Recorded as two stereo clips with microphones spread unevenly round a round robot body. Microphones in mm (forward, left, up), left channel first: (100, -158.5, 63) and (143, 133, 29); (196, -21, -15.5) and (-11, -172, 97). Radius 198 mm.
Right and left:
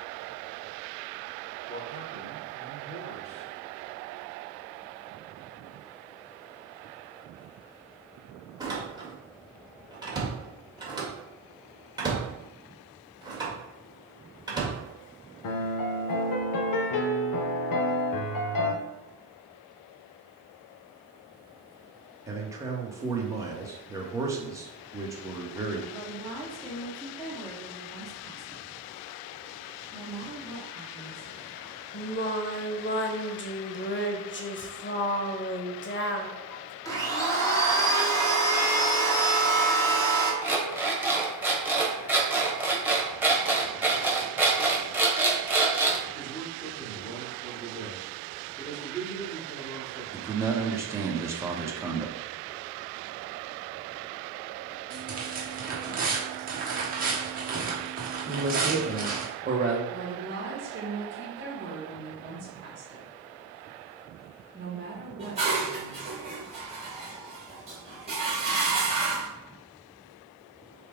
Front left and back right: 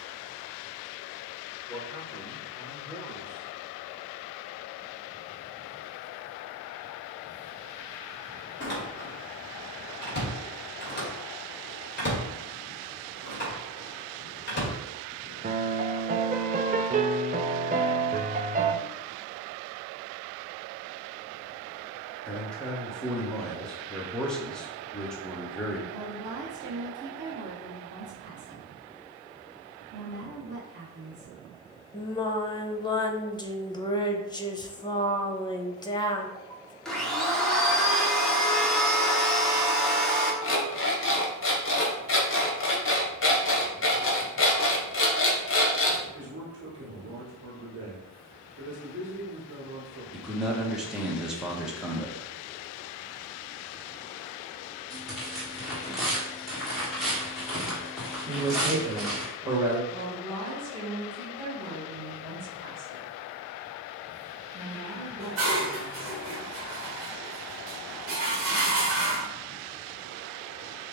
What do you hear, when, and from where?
1.7 s a man speaking: 30° right, 2 m
8.6 s a door slam: 10° left, 1.8 m
15.4 s a piano: 85° right, 0.5 m
22.3 s a man speaking: 30° left, 1.0 m
25.9 s a woman speaking: 160° left, 1.1 m
31.9 s singing: 45° right, 0.7 m
36.9 s a blender: 15° right, 1.4 m
40.4 s an alarm clock: straight ahead, 1.3 m
46.1 s a man speaking: 165° left, 1.4 m
50.1 s a man speaking: 35° left, 0.8 m
54.9 s tearing paper: 85° left, 1.4 m
58.3 s a man speaking: 105° left, 0.8 m
59.9 s a woman speaking: 130° left, 1.2 m
65.2 s dishes clattering: 155° left, 1.4 m